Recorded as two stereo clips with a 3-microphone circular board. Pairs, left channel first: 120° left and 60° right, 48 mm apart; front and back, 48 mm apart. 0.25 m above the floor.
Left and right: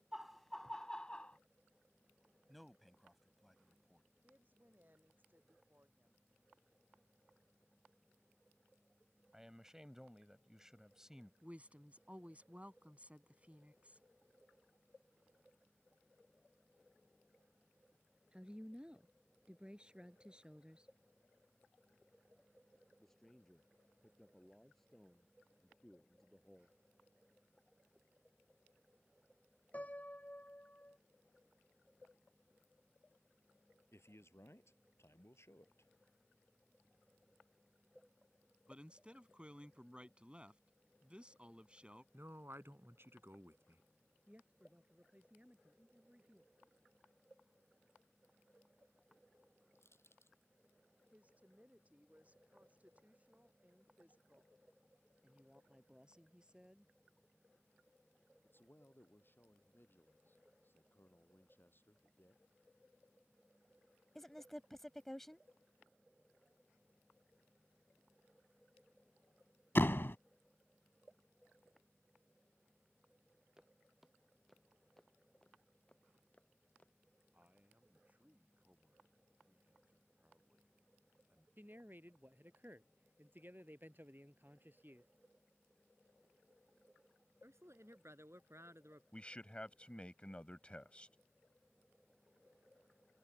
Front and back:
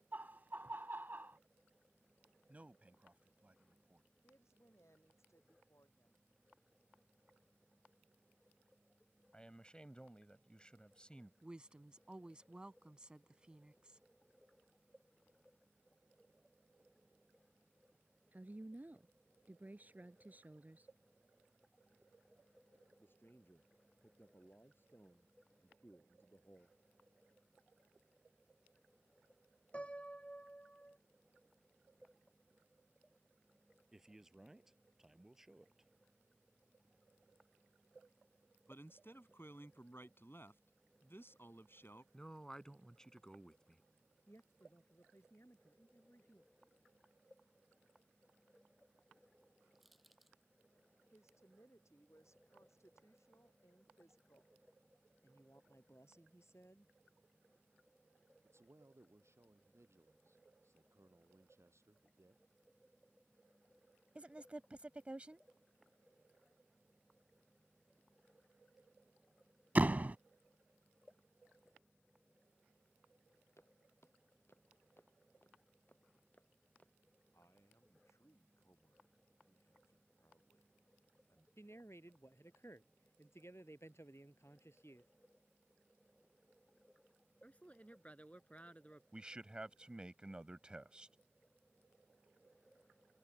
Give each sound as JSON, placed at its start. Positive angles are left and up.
{"t": 0.1, "sound": "laughter", "azimuth_deg": -145}
{"t": 2.5, "sound": "a man speaking", "azimuth_deg": -150}
{"t": 4.2, "sound": "a woman speaking", "azimuth_deg": -10}
{"t": 9.3, "sound": "a man speaking", "azimuth_deg": 0}
{"t": 11.4, "sound": "a woman speaking", "azimuth_deg": -115}
{"t": 18.3, "sound": "a woman speaking", "azimuth_deg": -130}
{"t": 23.0, "sound": "a man speaking", "azimuth_deg": 40}
{"t": 29.7, "sound": "a piano", "azimuth_deg": 65}
{"t": 33.9, "sound": "a man speaking", "azimuth_deg": 100}
{"t": 38.7, "sound": "a man speaking", "azimuth_deg": 5}
{"t": 42.1, "sound": "a man speaking", "azimuth_deg": -75}
{"t": 44.3, "sound": "a man speaking", "azimuth_deg": 5}
{"t": 49.8, "sound": "crushing", "azimuth_deg": 90}
{"t": 51.1, "sound": "a woman speaking", "azimuth_deg": 0}
{"t": 55.2, "sound": "a woman speaking", "azimuth_deg": 15}
{"t": 58.4, "sound": "a man speaking", "azimuth_deg": 165}
{"t": 64.2, "sound": "a woman speaking", "azimuth_deg": -160}
{"t": 69.8, "sound": "a door slam", "azimuth_deg": 135}
{"t": 73.6, "sound": "footsteps", "azimuth_deg": 20}
{"t": 77.3, "sound": "a man speaking", "azimuth_deg": 0}
{"t": 81.6, "sound": "a man speaking", "azimuth_deg": -15}
{"t": 87.4, "sound": "a man speaking", "azimuth_deg": -60}
{"t": 89.1, "sound": "a man speaking", "azimuth_deg": 140}